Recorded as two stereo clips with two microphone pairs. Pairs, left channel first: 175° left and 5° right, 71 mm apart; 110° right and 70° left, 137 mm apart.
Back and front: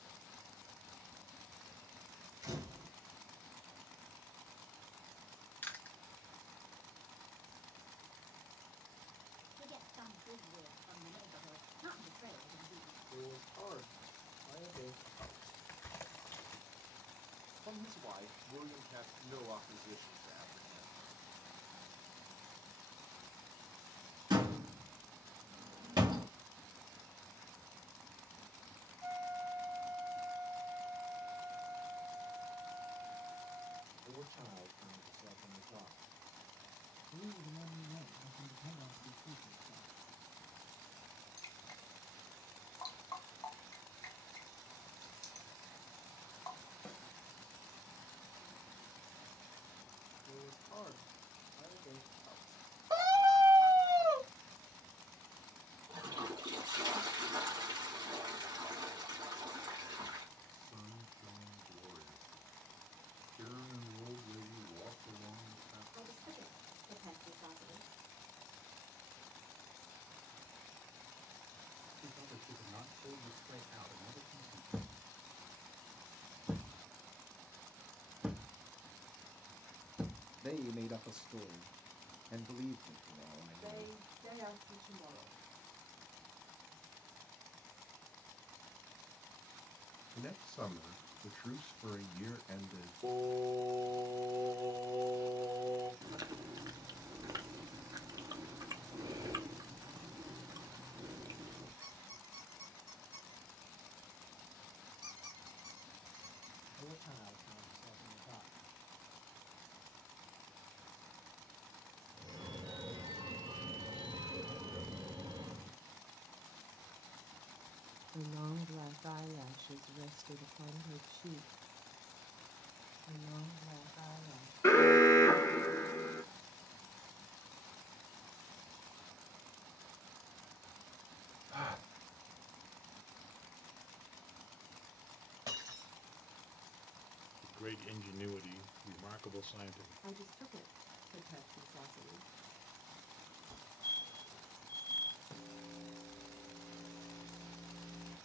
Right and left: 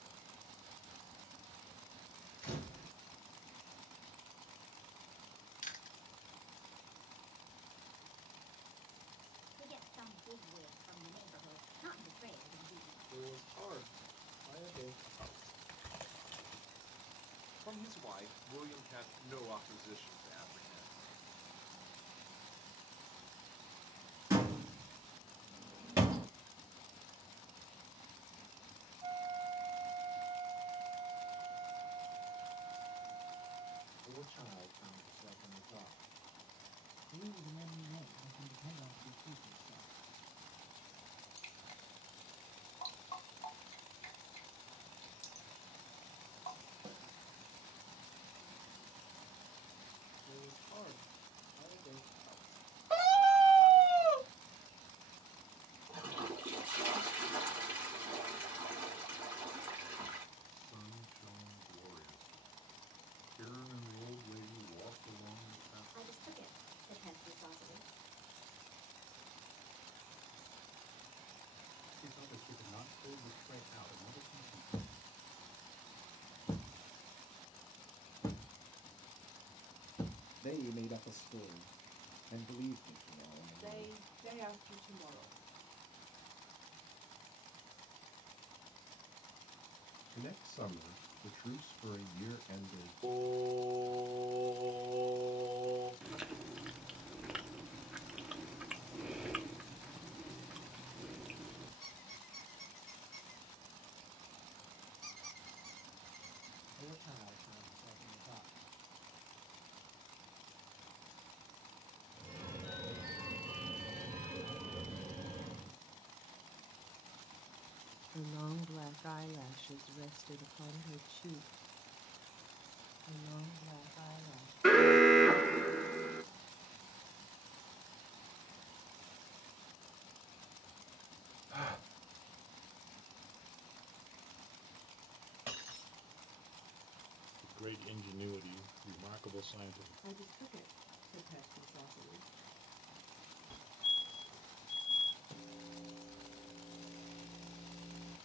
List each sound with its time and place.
2.4 s a camera shutter: 35° right, 2.5 m
5.6 s chewing: 125° right, 0.7 m
9.6 s a woman speaking: 25° right, 2 m
13.1 s a man speaking: 160° left, 1.0 m
14.7 s a crack: straight behind, 1.3 m
17.6 s a man speaking: 20° right, 1.0 m
24.3 s a door slam: straight ahead, 2 m
29.0 s a flute: 45° left, 0.5 m
33.9 s a man speaking: 35° right, 2.5 m
37.1 s a man speaking: 150° right, 1.6 m
41.4 s dripping: 150° right, 1.5 m
46.9 s a snare drum: 110° left, 0.9 m
50.3 s a man speaking: 150° right, 1.0 m
52.9 s a scream: 15° right, 2 m
55.9 s a toilet flushing: 5° right, 2.5 m
60.4 s a man speaking: 20° right, 2 m
65.9 s a woman speaking: 20° right, 2.5 m
72.0 s a man speaking: 40° right, 1.6 m
74.7 s a thud: 65° right, 0.8 m
80.4 s a man speaking: 80° right, 0.7 m
83.6 s a woman speaking: 15° right, 2.5 m
90.2 s a man speaking: 105° right, 1.1 m
93.0 s singing: 5° right, 3 m
96.0 s chewing: 15° right, 0.7 m
101.8 s a squeak: 25° right, 1.7 m
106.7 s a man speaking: 135° left, 1.1 m
112.1 s a phone ringing: 5° right, 2 m
118.1 s a woman speaking: 25° right, 0.6 m
123.1 s a woman speaking: 175° right, 0.7 m
124.6 s an alarm: 160° left, 0.8 m
131.5 s a gasp: straight ahead, 2 m
135.5 s breaking glass: 5° right, 1.8 m
137.4 s a man speaking: 110° left, 0.6 m
140.0 s a woman speaking: 100° right, 0.6 m
143.5 s a fire alarm: 35° right, 3 m
145.3 s a microwave: 155° right, 1.3 m